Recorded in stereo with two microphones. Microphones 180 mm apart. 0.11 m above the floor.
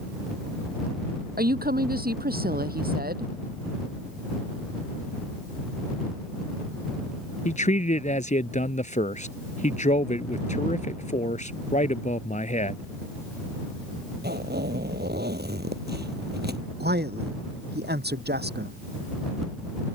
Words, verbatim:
Are you coming to see Priscilla? He said. He treated it as he had done the first. He drove it with terrific force right above my head. Quietly, he answered Jaska.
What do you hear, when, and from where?
1.4 s a woman speaking: 55° right (ahead or behind)
7.5 s a man speaking: 40° left (ahead or behind)
14.2 s a zipper: 65° right (ahead or behind)
16.8 s a man speaking: 65° right (ahead or behind)